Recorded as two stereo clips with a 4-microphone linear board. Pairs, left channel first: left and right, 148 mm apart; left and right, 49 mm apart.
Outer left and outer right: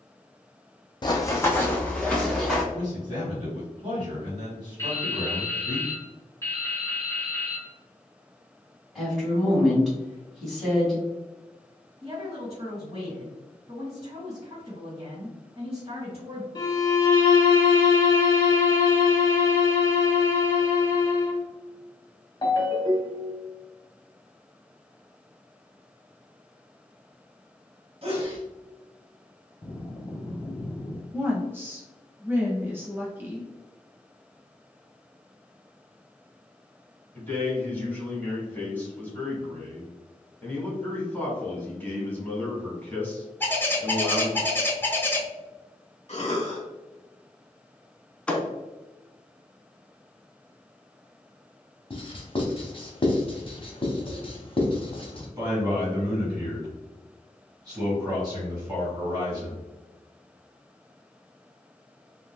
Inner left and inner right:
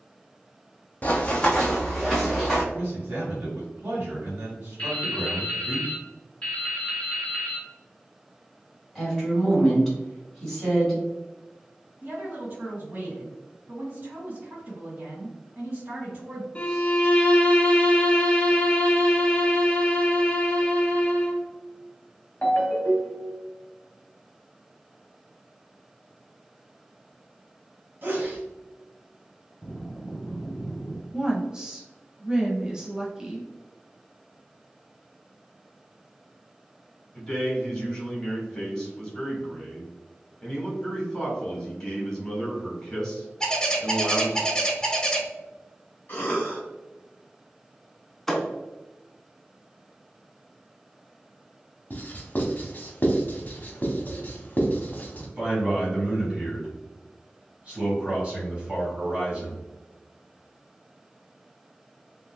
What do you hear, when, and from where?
1.0 s running footsteps: 30° left (ahead or behind), 0.6 m; by 2.6 s centre (ahead or behind), 1.2 m
2.7 s a man speaking: 35° right (ahead or behind), 1.2 m
4.8 s dripping: 20° left (ahead or behind), 1.2 m
8.9 s a woman speaking: centre (ahead or behind), 2.0 m
12.0 s a woman speaking: 35° right (ahead or behind), 1.7 m
16.6 s a violin: 25° left (ahead or behind), 1.3 m
22.4 s a ringtone: 30° left (ahead or behind), 0.7 m
28.0 s a sneeze: 45° right (ahead or behind), 1.3 m
29.6 s breathing: 30° left (ahead or behind), 0.6 m
31.1 s a woman speaking: 15° right (ahead or behind), 1.0 m
37.1 s a man speaking: 10° left (ahead or behind), 1.6 m
43.4 s a bird: 15° left (ahead or behind), 0.5 m
46.1 s a cough: 40° left (ahead or behind), 1.2 m
48.3 s a thud: 10° left (ahead or behind), 0.5 m
51.9 s writing: 40° left (ahead or behind), 0.6 m
55.4 s a man speaking: 30° right (ahead or behind), 1.5 m